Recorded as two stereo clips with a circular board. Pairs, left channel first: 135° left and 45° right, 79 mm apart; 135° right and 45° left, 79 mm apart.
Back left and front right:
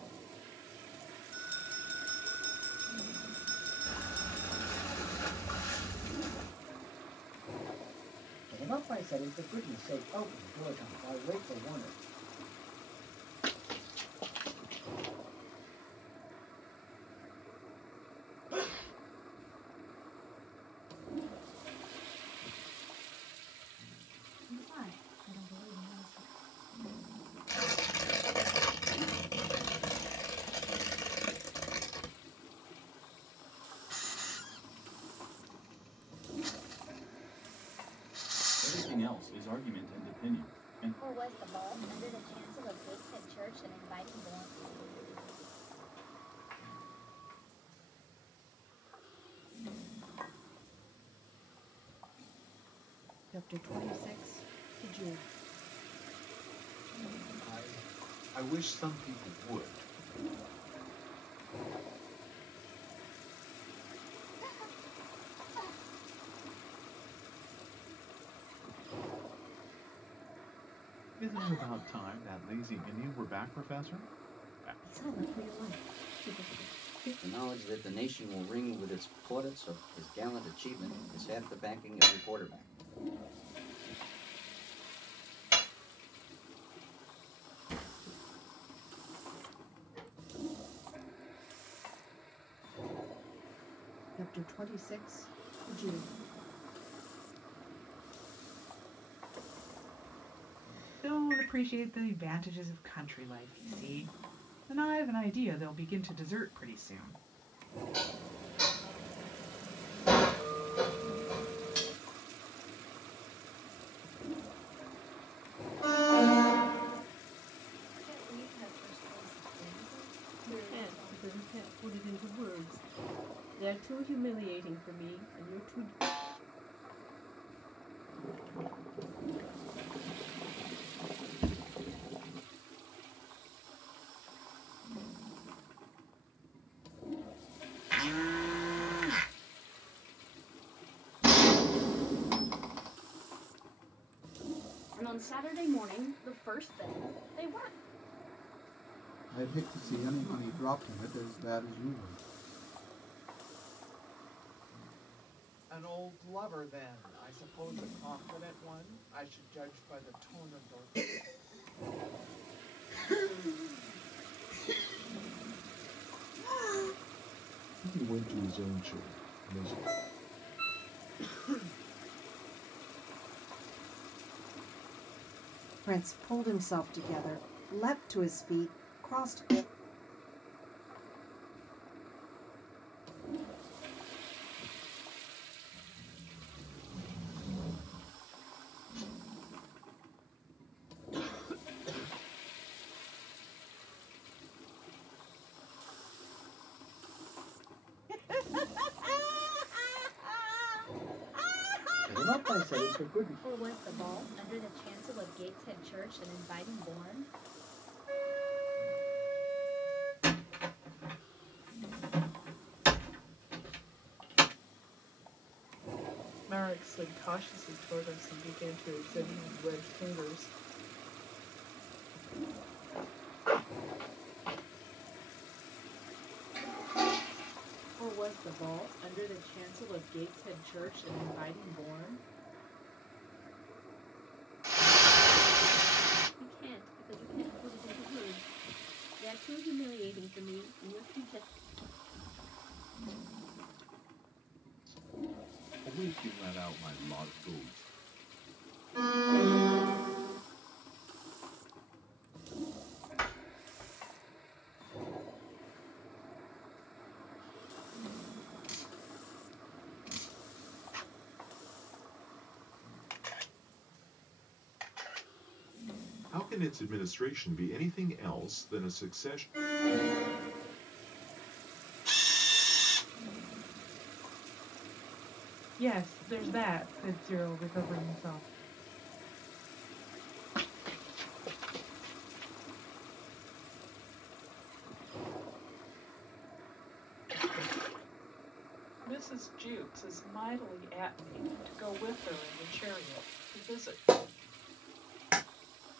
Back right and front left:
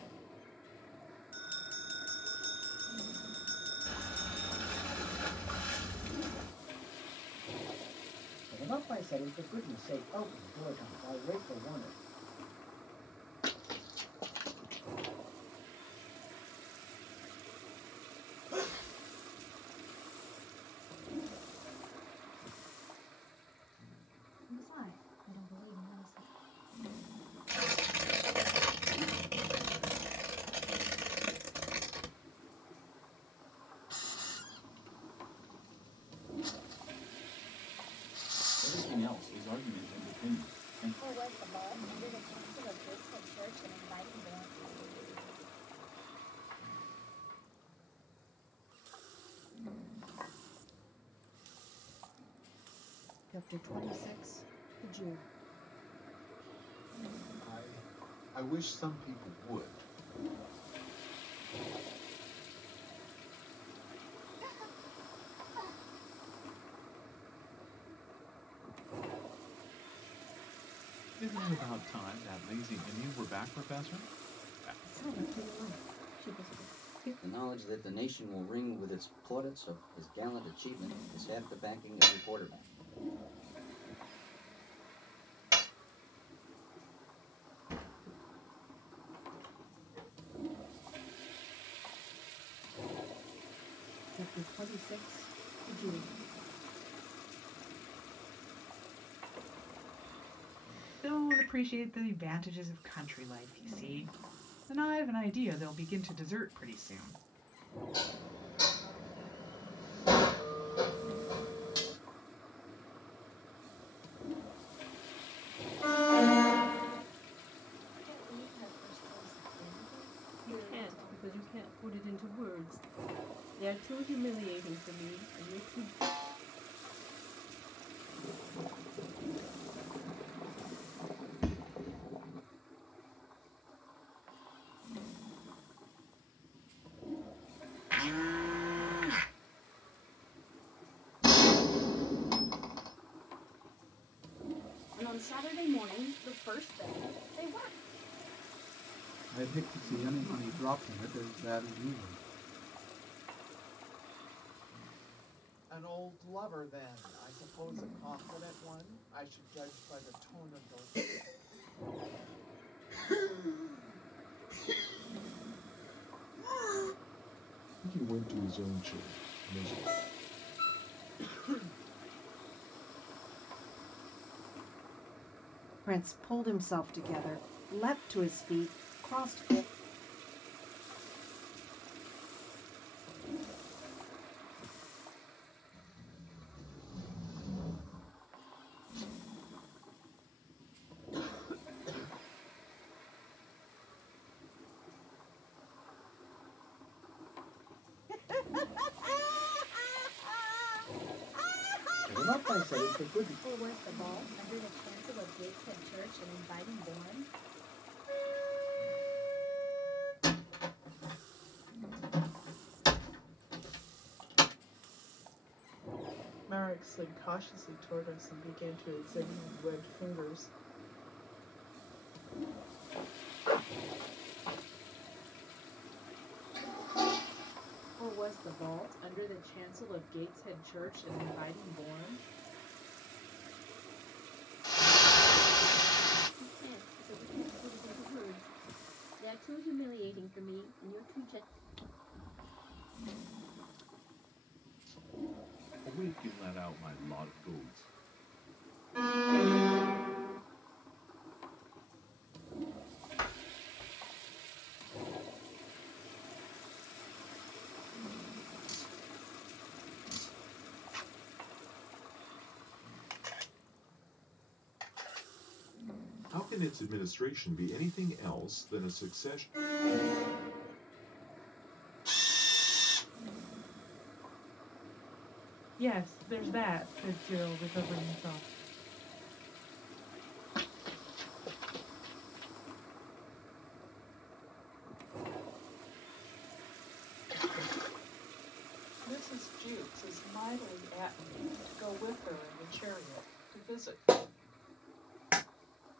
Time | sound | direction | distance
1.3 | a bell | 5° left | 0.6 m
3.8 | breathing | 170° left | 1.4 m
8.5 | a man speaking | 100° right | 1.3 m
13.4 | running footsteps | 155° right | 1.5 m
18.5 | a sneeze | 10° left | 0.6 m
24.5 | a woman speaking | 115° right | 2.5 m
27.5 | tearing paper | 100° left | 0.7 m
33.9 | a hiss | 135° right | 0.9 m
38.6 | a man speaking | 165° right | 1.8 m
41.0 | a woman speaking | 150° right | 1.7 m
44.5 | a sliding door | 160° right | 1.5 m
50.2 | a clink | straight behind | 0.5 m
53.3 | a woman speaking | 115° right | 0.8 m
57.4 | a man speaking | 120° right | 1.8 m
64.4 | a gasp | 95° left | 0.7 m
71.2 | a man speaking | 50° right | 0.5 m
74.8 | a woman speaking | straight behind | 1.0 m
77.2 | a man speaking | 145° right | 1.5 m
82.0 | hammering | 5° left | 0.6 m
87.7 | a sliding door | 55° left | 0.9 m
94.2 | a woman speaking | 135° right | 1.7 m
99.4 | a microwave | 30° right | 1.0 m
101.0 | a woman speaking | 15° right | 1.2 m
107.9 | dishes clattering | 150° right | 1.6 m
111.8 | dishes clattering | 150° right | 1.1 m
115.8 | an alarm | 165° left | 1.0 m
118.1 | a woman speaking | 150° right | 2 m
120.5 | a woman speaking | 10° right | 0.8 m
126.0 | a snare drum | 25° left | 0.6 m
128.1 | boiling | 145° right | 0.7 m
131.4 | an explosion | 45° right | 0.6 m
137.9 | a blender | 15° left | 0.7 m
141.2 | a gunshot | 110° right | 1.7 m
145.0 | a woman speaking | 160° right | 1.6 m
149.3 | a man speaking | 110° left | 1.2 m
155.7 | a woman speaking | 120° right | 1.7 m
160.9 | a gasp | straight behind | 1.0 m
167.8 | a man speaking | 55° right | 1.1 m
169.8 | a ringtone | 145° right | 1.4 m
171.2 | a cough | 165° right | 0.8 m
175.9 | a woman speaking | 160° left | 0.8 m
179.5 | a snare drum | 135° right | 1.1 m
185.7 | tape being pulled | 115° right | 2 m
191.1 | a cough | 145° right | 1.5 m
198.1 | laughter | 95° right | 0.6 m
202.1 | a man speaking | 65° right | 0.9 m
203.4 | a woman speaking | 130° right | 1.0 m
208.1 | a flute | 120° right | 2.0 m
210.2 | a door slam | 110° right | 0.7 m
216.5 | a woman speaking | 130° right | 2 m
222.9 | a zipper | 150° right | 2 m
226.5 | a toilet flushing | 120° right | 1.7 m
228.0 | a woman speaking | 170° right | 1.7 m
234.6 | a splash | 95° right | 0.6 m
236.4 | a woman speaking | 135° right | 1.8 m
241.5 | chewing | 50° right | 0.6 m
245.8 | a man speaking | 175° right | 0.7 m
248.9 | an alarm | 30° right | 0.6 m
253.2 | a door slam | 150° right | 2 m
258.6 | dripping | 110° right | 1.2 m
260.9 | a zipper | 30° right | 1.2 m
263.1 | a camera shutter | 85° left | 0.6 m
264.8 | a camera shutter | 120° right | 2.0 m
266.3 | a man speaking | 135° right | 1.9 m
269.5 | an alarm | 155° right | 2.5 m
272.1 | a drill | 140° right | 1.6 m
275.8 | a woman speaking | 160° right | 1.0 m
280.6 | running footsteps | 105° right | 1.6 m
287.3 | a splash | 155° right | 0.8 m
289.0 | a woman speaking | 145° right | 2 m
294.1 | a clap | straight ahead | 0.6 m